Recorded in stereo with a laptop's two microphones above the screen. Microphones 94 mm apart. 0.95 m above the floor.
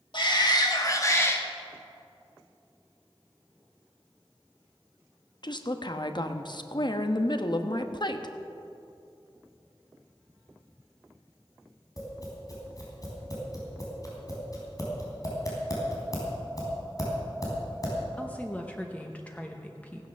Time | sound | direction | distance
0.1 | a shout | 55° left (ahead or behind) | 1.8 m
5.4 | a woman speaking | 50° left (ahead or behind) | 1.0 m
12.0 | tapping | 40° left (ahead or behind) | 4.5 m
18.1 | a woman speaking | 15° left (ahead or behind) | 0.8 m